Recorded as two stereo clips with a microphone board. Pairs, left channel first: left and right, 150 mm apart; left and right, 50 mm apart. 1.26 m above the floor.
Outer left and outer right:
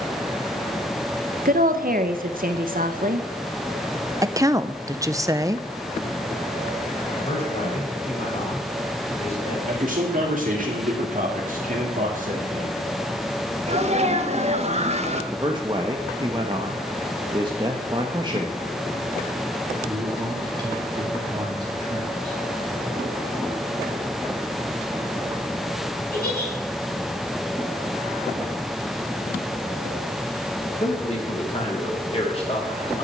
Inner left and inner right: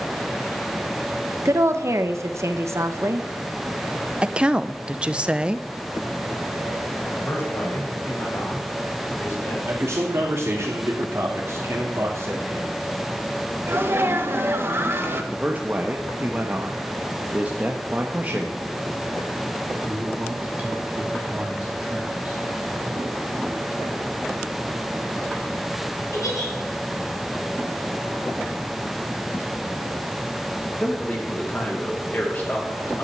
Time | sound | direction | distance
1.4 | a woman speaking | 60° right (ahead or behind) | 1.1 m
4.2 | a woman speaking | 20° right (ahead or behind) | 0.7 m
7.2 | a man speaking | 40° left (ahead or behind) | 7 m
9.7 | a man speaking | 55° right (ahead or behind) | 2.5 m
13.7 | a sneeze | 45° right (ahead or behind) | 1.8 m
15.3 | a man speaking | 30° right (ahead or behind) | 1.1 m
19.9 | a man speaking | 25° right (ahead or behind) | 2.5 m
26.1 | a giggle | 75° left (ahead or behind) | 6 m
30.8 | a man speaking | 40° left (ahead or behind) | 3.5 m